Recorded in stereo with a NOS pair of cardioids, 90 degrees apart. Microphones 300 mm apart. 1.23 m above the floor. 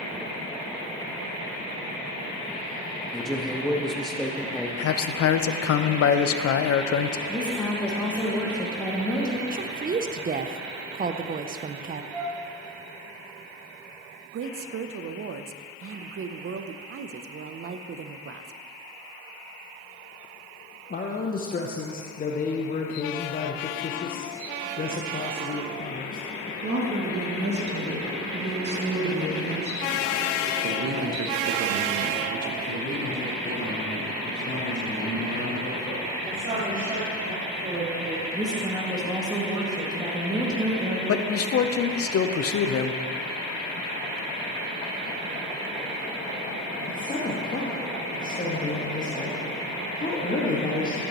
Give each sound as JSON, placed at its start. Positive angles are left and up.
{"t": 3.1, "sound": "a man speaking", "azimuth_deg": 0, "distance_m": 1.2}
{"t": 4.8, "sound": "a man speaking", "azimuth_deg": 55, "distance_m": 0.6}
{"t": 7.3, "sound": "a woman speaking", "azimuth_deg": 5, "distance_m": 1.6}
{"t": 9.5, "sound": "a woman speaking", "azimuth_deg": -30, "distance_m": 0.5}
{"t": 12.1, "sound": "a flute", "azimuth_deg": 5, "distance_m": 1.8}
{"t": 14.3, "sound": "a woman speaking", "azimuth_deg": -45, "distance_m": 0.7}
{"t": 20.9, "sound": "a man speaking", "azimuth_deg": 30, "distance_m": 0.7}
{"t": 26.6, "sound": "a woman speaking", "azimuth_deg": -35, "distance_m": 2.5}
{"t": 30.6, "sound": "a man speaking", "azimuth_deg": -60, "distance_m": 1.0}
{"t": 32.6, "sound": "a man speaking", "azimuth_deg": 50, "distance_m": 3.5}
{"t": 36.3, "sound": "a woman speaking", "azimuth_deg": -25, "distance_m": 2.5}
{"t": 38.3, "sound": "a woman speaking", "azimuth_deg": -15, "distance_m": 2.0}
{"t": 41.1, "sound": "a man speaking", "azimuth_deg": 55, "distance_m": 0.8}
{"t": 46.9, "sound": "a woman speaking", "azimuth_deg": 25, "distance_m": 1.8}